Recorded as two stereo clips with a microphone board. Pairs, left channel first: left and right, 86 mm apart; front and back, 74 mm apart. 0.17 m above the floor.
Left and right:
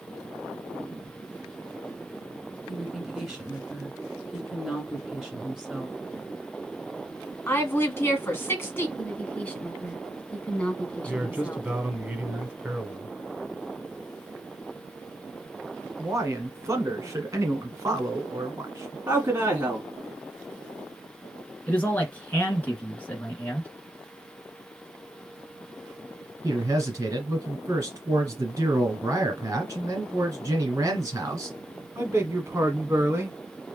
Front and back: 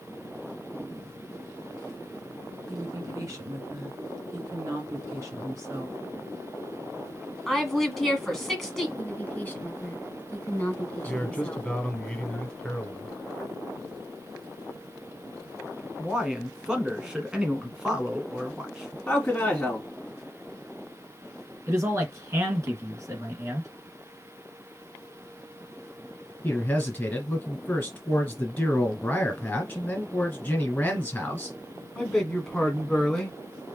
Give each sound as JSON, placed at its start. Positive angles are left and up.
{"t": 2.7, "sound": "a woman speaking", "azimuth_deg": -175, "distance_m": 1.9}
{"t": 7.5, "sound": "a woman speaking", "azimuth_deg": 85, "distance_m": 1.5}
{"t": 9.0, "sound": "a woman speaking", "azimuth_deg": 35, "distance_m": 1.4}
{"t": 11.1, "sound": "a man speaking", "azimuth_deg": -50, "distance_m": 1.0}
{"t": 16.0, "sound": "a man speaking", "azimuth_deg": -105, "distance_m": 1.4}
{"t": 19.1, "sound": "a man speaking", "azimuth_deg": -50, "distance_m": 1.6}
{"t": 21.7, "sound": "a man speaking", "azimuth_deg": 155, "distance_m": 1.7}
{"t": 26.4, "sound": "a man speaking", "azimuth_deg": -55, "distance_m": 2.5}
{"t": 31.9, "sound": "a man speaking", "azimuth_deg": -75, "distance_m": 1.7}